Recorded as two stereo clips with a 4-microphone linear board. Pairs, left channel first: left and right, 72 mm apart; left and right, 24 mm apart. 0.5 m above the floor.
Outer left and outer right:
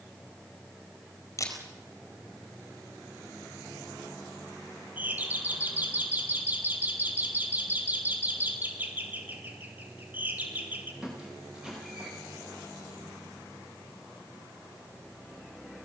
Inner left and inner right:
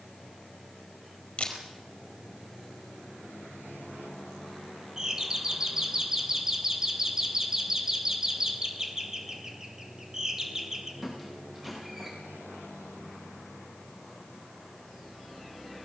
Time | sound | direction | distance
1.4 | a camera shutter | 45° left (ahead or behind) | 4 m
5.0 | a doorbell | 25° right (ahead or behind) | 3 m
11.0 | a squeak | 10° right (ahead or behind) | 9.5 m